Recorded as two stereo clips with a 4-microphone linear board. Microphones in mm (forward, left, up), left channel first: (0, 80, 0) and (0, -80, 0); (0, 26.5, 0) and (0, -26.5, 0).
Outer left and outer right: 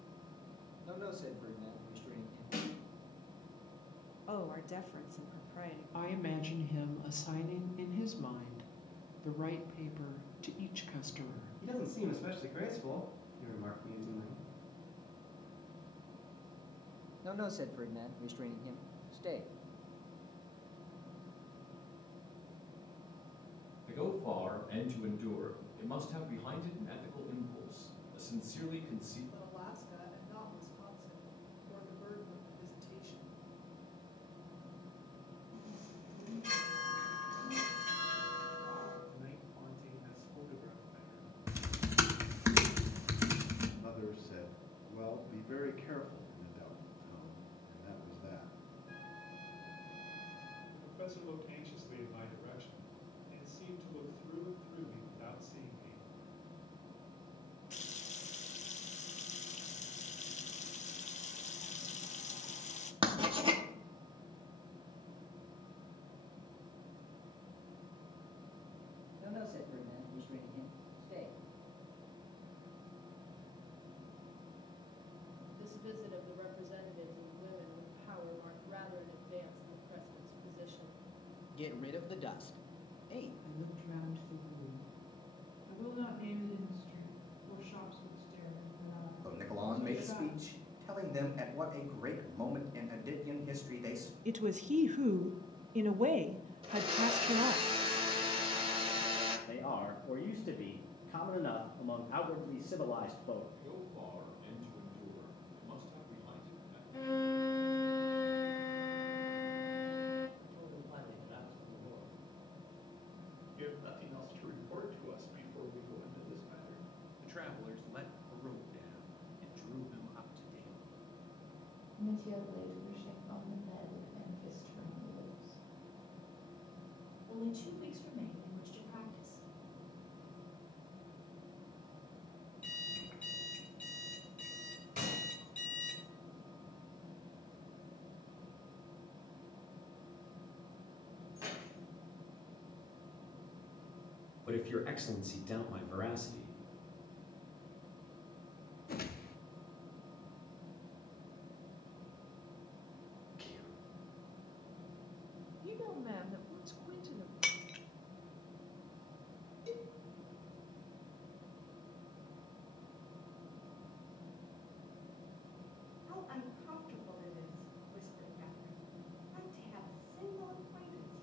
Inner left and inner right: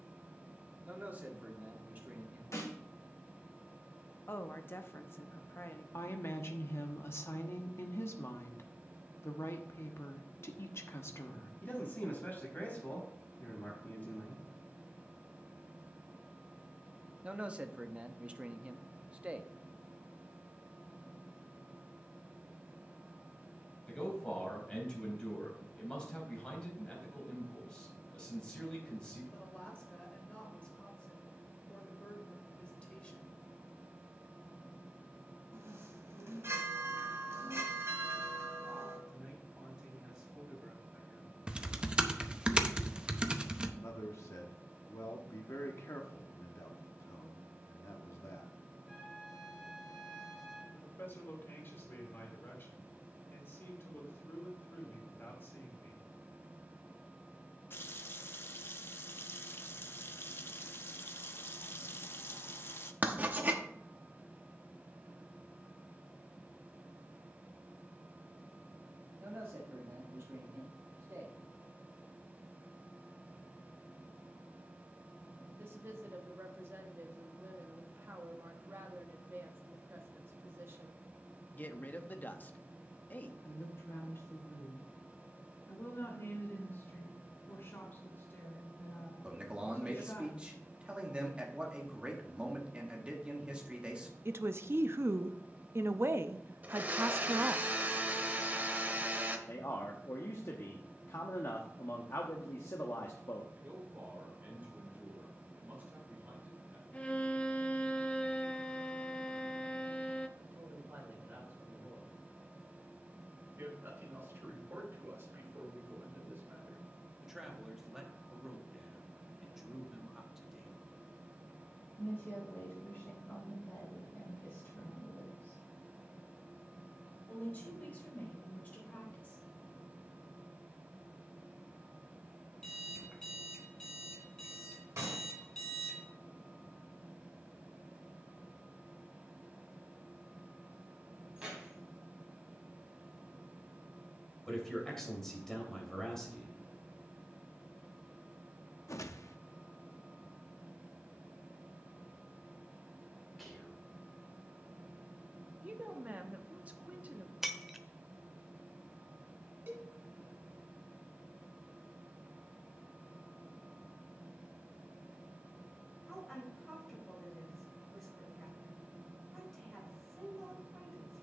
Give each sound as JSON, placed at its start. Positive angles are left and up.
{"t": 0.8, "sound": "a man speaking", "side_deg": -30, "distance_m": 1.7}
{"t": 2.5, "sound": "a snare drum", "side_deg": 65, "distance_m": 3.0}
{"t": 4.3, "sound": "a woman speaking", "side_deg": 45, "distance_m": 0.7}
{"t": 5.9, "sound": "a woman speaking", "side_deg": 55, "distance_m": 1.0}
{"t": 11.6, "sound": "a man speaking", "side_deg": 35, "distance_m": 4.0}
{"t": 17.2, "sound": "a man speaking", "side_deg": -25, "distance_m": 0.6}
{"t": 23.9, "sound": "a man speaking", "side_deg": 15, "distance_m": 4.0}
{"t": 29.3, "sound": "a woman speaking", "side_deg": 20, "distance_m": 2.5}
{"t": 35.5, "sound": "a chime", "side_deg": -55, "distance_m": 1.9}
{"t": 39.1, "sound": "a man speaking", "side_deg": -15, "distance_m": 5.5}
{"t": 41.5, "sound": "typing on a keyboard", "side_deg": -20, "distance_m": 0.7}
{"t": 43.8, "sound": "a man speaking", "side_deg": 65, "distance_m": 1.2}
{"t": 48.9, "sound": "a trumpet", "side_deg": -5, "distance_m": 3.0}
{"t": 50.7, "sound": "a man speaking", "side_deg": 45, "distance_m": 2.5}
{"t": 57.7, "sound": "a running tap", "side_deg": 50, "distance_m": 0.6}
{"t": 63.0, "sound": "writing", "side_deg": -35, "distance_m": 0.9}
{"t": 69.2, "sound": "a man speaking", "side_deg": -50, "distance_m": 1.4}
{"t": 75.6, "sound": "a woman speaking", "side_deg": -45, "distance_m": 1.0}
{"t": 81.5, "sound": "a man speaking", "side_deg": 35, "distance_m": 0.8}
{"t": 83.4, "sound": "a woman speaking", "side_deg": 55, "distance_m": 3.5}
{"t": 85.7, "sound": "a woman speaking", "side_deg": 45, "distance_m": 3.0}
{"t": 89.2, "sound": "a man speaking", "side_deg": -20, "distance_m": 1.7}
{"t": 94.2, "sound": "a woman speaking", "side_deg": -50, "distance_m": 0.5}
{"t": 96.6, "sound": "a blender", "side_deg": -35, "distance_m": 1.0}
{"t": 99.5, "sound": "a man speaking", "side_deg": 60, "distance_m": 1.0}
{"t": 103.5, "sound": "a man speaking", "side_deg": -35, "distance_m": 3.0}
{"t": 106.9, "sound": "a violin", "side_deg": 25, "distance_m": 0.9}
{"t": 110.4, "sound": "a man speaking", "side_deg": -40, "distance_m": 3.5}
{"t": 113.5, "sound": "a man speaking", "side_deg": -50, "distance_m": 3.5}
{"t": 117.2, "sound": "a man speaking", "side_deg": -10, "distance_m": 1.3}
{"t": 122.0, "sound": "a woman speaking", "side_deg": 30, "distance_m": 4.5}
{"t": 127.3, "sound": "a woman speaking", "side_deg": 30, "distance_m": 4.0}
{"t": 132.6, "sound": "an alarm clock", "side_deg": 5, "distance_m": 4.0}
{"t": 135.0, "sound": "a gunshot", "side_deg": -60, "distance_m": 2.0}
{"t": 141.4, "sound": "keys jangling", "side_deg": -20, "distance_m": 4.0}
{"t": 144.5, "sound": "a man speaking", "side_deg": 10, "distance_m": 3.0}
{"t": 148.9, "sound": "a whoosh", "side_deg": 70, "distance_m": 0.6}
{"t": 153.4, "sound": "whispering", "side_deg": 0, "distance_m": 2.5}
{"t": 155.6, "sound": "a woman speaking", "side_deg": -30, "distance_m": 1.0}
{"t": 157.4, "sound": "breaking glass", "side_deg": -5, "distance_m": 0.8}
{"t": 159.7, "sound": "a cowbell", "side_deg": -40, "distance_m": 1.9}
{"t": 166.1, "sound": "a woman speaking", "side_deg": 5, "distance_m": 4.5}